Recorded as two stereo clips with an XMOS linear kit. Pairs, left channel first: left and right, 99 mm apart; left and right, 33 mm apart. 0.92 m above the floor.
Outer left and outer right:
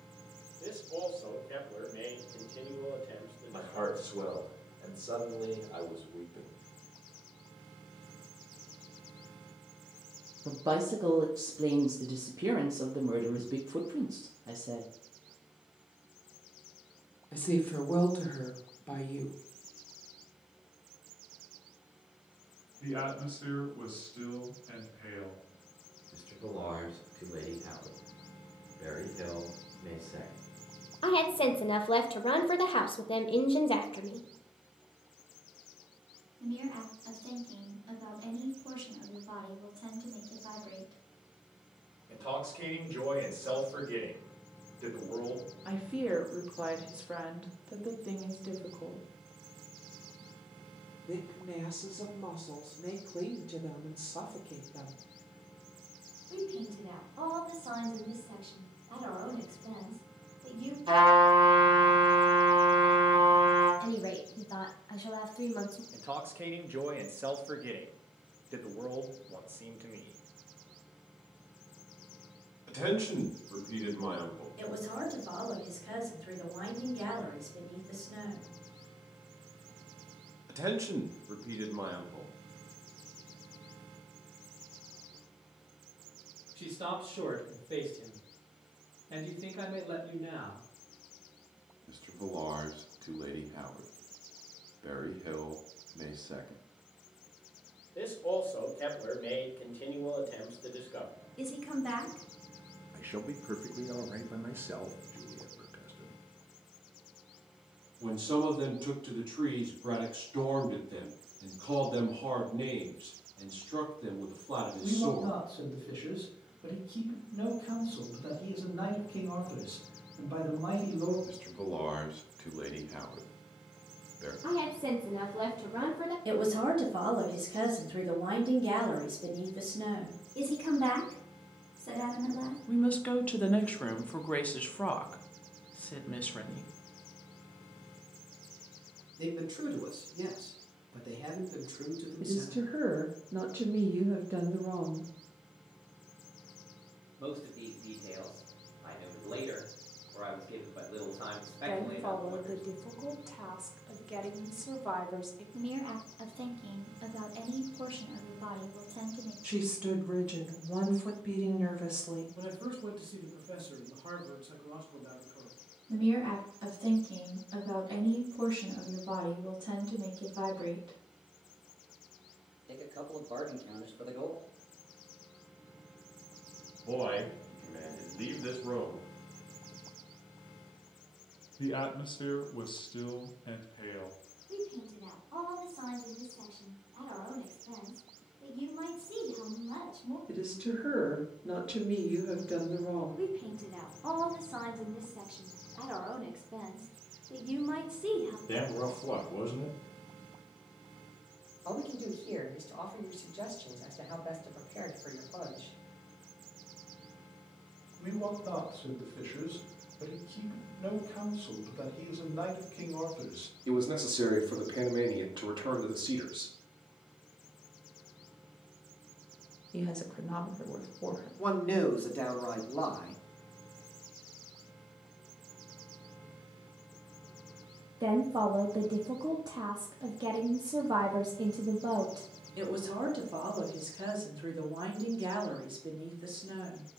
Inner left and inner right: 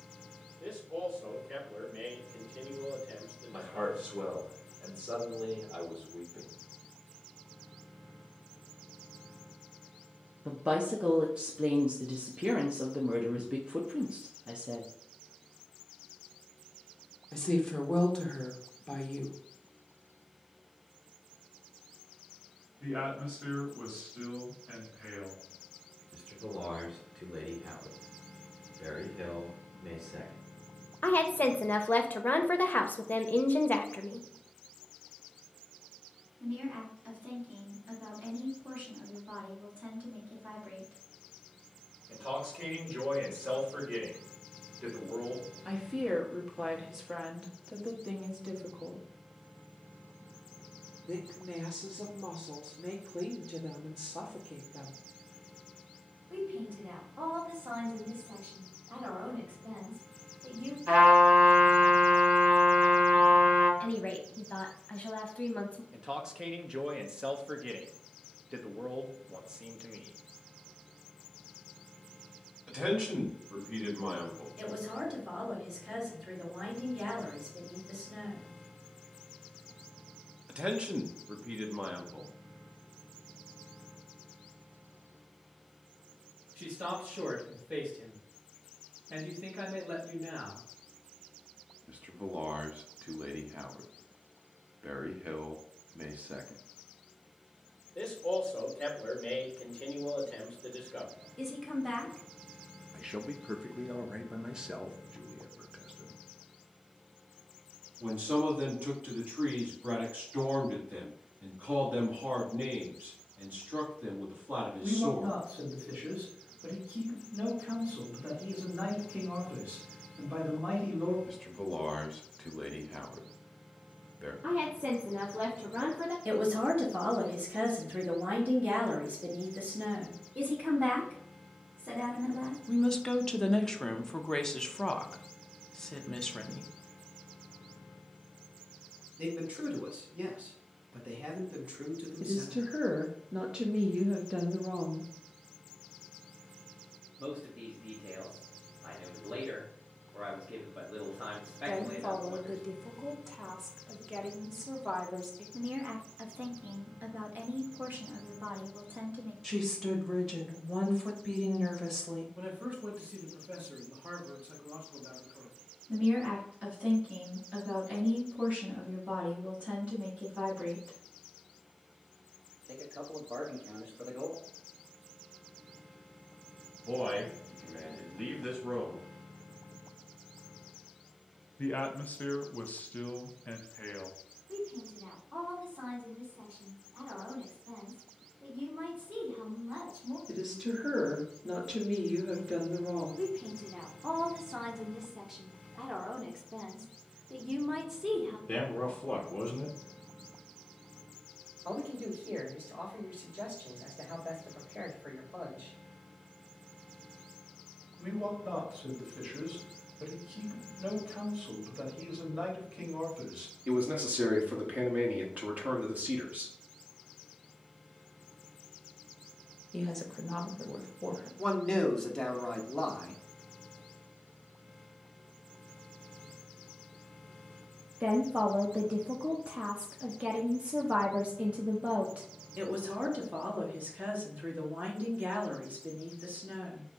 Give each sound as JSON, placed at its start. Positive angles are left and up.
{"t": 0.6, "sound": "a man speaking", "side_deg": -45, "distance_m": 2.0}
{"t": 3.5, "sound": "a man speaking", "side_deg": -45, "distance_m": 1.9}
{"t": 10.4, "sound": "a woman speaking", "side_deg": -35, "distance_m": 0.5}
{"t": 17.3, "sound": "a woman speaking", "side_deg": 15, "distance_m": 0.9}
{"t": 22.8, "sound": "a man speaking", "side_deg": -70, "distance_m": 2.5}
{"t": 26.1, "sound": "a man speaking", "side_deg": -20, "distance_m": 2.5}
{"t": 31.0, "sound": "a woman speaking", "side_deg": 65, "distance_m": 0.5}
{"t": 36.4, "sound": "a woman speaking", "side_deg": -60, "distance_m": 2.0}
{"t": 42.1, "sound": "a man speaking", "side_deg": -40, "distance_m": 2.0}
{"t": 45.6, "sound": "a woman speaking", "side_deg": -15, "distance_m": 1.1}
{"t": 51.1, "sound": "a woman speaking", "side_deg": -10, "distance_m": 1.0}
{"t": 56.3, "sound": "a woman speaking", "side_deg": -75, "distance_m": 2.0}
{"t": 60.9, "sound": "a trumpet", "side_deg": -60, "distance_m": 1.8}
{"t": 63.8, "sound": "a woman speaking", "side_deg": 40, "distance_m": 0.8}
{"t": 65.9, "sound": "a man speaking", "side_deg": -20, "distance_m": 0.7}
{"t": 72.7, "sound": "a man speaking", "side_deg": -35, "distance_m": 1.8}
{"t": 74.6, "sound": "a woman speaking", "side_deg": -35, "distance_m": 2.5}
{"t": 80.5, "sound": "a man speaking", "side_deg": -30, "distance_m": 0.7}
{"t": 86.5, "sound": "a man speaking", "side_deg": -60, "distance_m": 1.3}
{"t": 91.9, "sound": "a man speaking", "side_deg": -45, "distance_m": 0.6}
{"t": 98.0, "sound": "a man speaking", "side_deg": 20, "distance_m": 1.2}
{"t": 101.4, "sound": "a woman speaking", "side_deg": 0, "distance_m": 1.1}
{"t": 102.9, "sound": "a man speaking", "side_deg": -25, "distance_m": 0.6}
{"t": 108.0, "sound": "a man speaking", "side_deg": -55, "distance_m": 1.8}
{"t": 114.8, "sound": "a man speaking", "side_deg": -50, "distance_m": 1.9}
{"t": 121.2, "sound": "a man speaking", "side_deg": -5, "distance_m": 0.8}
{"t": 124.4, "sound": "a woman speaking", "side_deg": -40, "distance_m": 1.4}
{"t": 126.2, "sound": "a woman speaking", "side_deg": -60, "distance_m": 1.1}
{"t": 130.3, "sound": "a woman speaking", "side_deg": -70, "distance_m": 2.0}
{"t": 132.7, "sound": "a woman speaking", "side_deg": 15, "distance_m": 0.5}
{"t": 139.2, "sound": "a man speaking", "side_deg": -45, "distance_m": 1.1}
{"t": 142.2, "sound": "a woman speaking", "side_deg": -25, "distance_m": 0.5}
{"t": 147.2, "sound": "a man speaking", "side_deg": -35, "distance_m": 0.9}
{"t": 151.7, "sound": "a woman speaking", "side_deg": -5, "distance_m": 0.9}
{"t": 155.5, "sound": "a woman speaking", "side_deg": -75, "distance_m": 0.9}
{"t": 159.4, "sound": "a woman speaking", "side_deg": -10, "distance_m": 1.1}
{"t": 162.3, "sound": "a man speaking", "side_deg": -55, "distance_m": 1.3}
{"t": 165.9, "sound": "a woman speaking", "side_deg": -55, "distance_m": 1.5}
{"t": 172.7, "sound": "a man speaking", "side_deg": -75, "distance_m": 1.2}
{"t": 176.9, "sound": "a man speaking", "side_deg": -15, "distance_m": 1.5}
{"t": 181.6, "sound": "a man speaking", "side_deg": 55, "distance_m": 0.6}
{"t": 184.5, "sound": "a woman speaking", "side_deg": -75, "distance_m": 2.5}
{"t": 190.3, "sound": "a woman speaking", "side_deg": -15, "distance_m": 2.0}
{"t": 193.2, "sound": "a woman speaking", "side_deg": -10, "distance_m": 0.7}
{"t": 198.5, "sound": "a man speaking", "side_deg": 30, "distance_m": 0.6}
{"t": 201.7, "sound": "a man speaking", "side_deg": -60, "distance_m": 2.0}
{"t": 208.0, "sound": "a man speaking", "side_deg": -30, "distance_m": 1.8}
{"t": 213.7, "sound": "a man speaking", "side_deg": -55, "distance_m": 1.0}
{"t": 219.7, "sound": "a woman speaking", "side_deg": 5, "distance_m": 0.7}
{"t": 221.4, "sound": "a man speaking", "side_deg": 15, "distance_m": 0.9}
{"t": 228.0, "sound": "a woman speaking", "side_deg": -45, "distance_m": 0.5}
{"t": 232.6, "sound": "a woman speaking", "side_deg": -55, "distance_m": 1.1}